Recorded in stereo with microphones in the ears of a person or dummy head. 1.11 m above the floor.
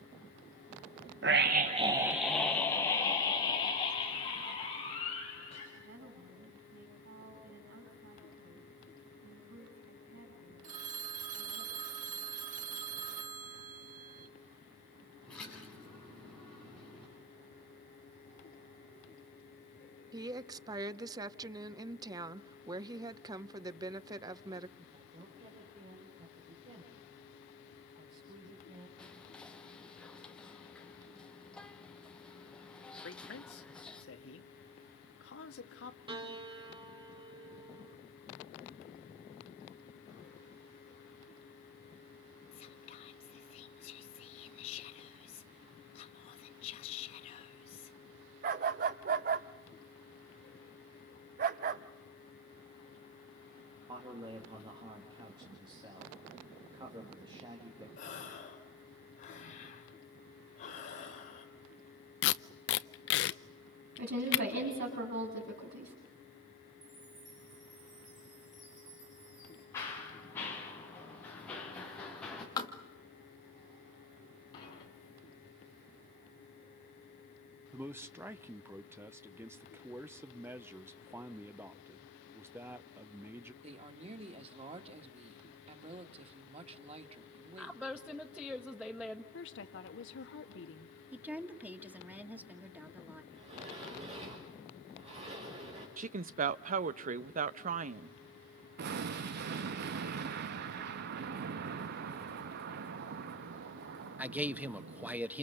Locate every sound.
1.2 s a scream: 60° right (ahead or behind), 1.3 m; by 5.6 s 30° left (ahead or behind), 6 m
5.7 s a woman speaking: 80° right, 6.5 m
10.6 s a phone ringing: 40° right (ahead or behind), 2.5 m
15.2 s a splash: centre (ahead or behind), 9.5 m
20.1 s a woman speaking: 15° right (ahead or behind), 0.7 m
24.8 s a woman speaking: 40° right (ahead or behind), 5 m
29.0 s whispering: centre (ahead or behind), 1.0 m
33.0 s a man speaking: 70° left (ahead or behind), 1.9 m
36.1 s a piano: 35° right (ahead or behind), 3 m
42.5 s whispering: 50° left (ahead or behind), 1.1 m
48.4 s a dog barking: 45° right (ahead or behind), 0.8 m
53.9 s a man speaking: 30° right (ahead or behind), 2 m
58.0 s a gasp: 40° left (ahead or behind), 4 m
62.2 s tape being pulled: 60° left (ahead or behind), 0.6 m
64.0 s a woman speaking: 55° right (ahead or behind), 8.5 m
66.8 s a chime: 15° left (ahead or behind), 8 m
69.7 s running footsteps: 15° left (ahead or behind), 8.5 m; by 72.5 s centre (ahead or behind), 6 m
72.6 s tapping: 15° left (ahead or behind), 2.5 m
74.5 s dishes clattering: 25° left (ahead or behind), 6 m
77.7 s a man speaking: 20° right (ahead or behind), 0.6 m
83.6 s a woman speaking: 30° right (ahead or behind), 1.9 m
87.6 s a woman speaking: 5° left (ahead or behind), 1.3 m
89.3 s a woman speaking: 85° left, 1.4 m
91.1 s a woman speaking: 5° right (ahead or behind), 1.6 m
93.3 s a sliding door: 40° right (ahead or behind), 6.5 m
96.0 s a woman speaking: 50° right (ahead or behind), 0.7 m
98.8 s an explosion: 60° right (ahead or behind), 0.6 m
104.2 s a man speaking: centre (ahead or behind), 0.9 m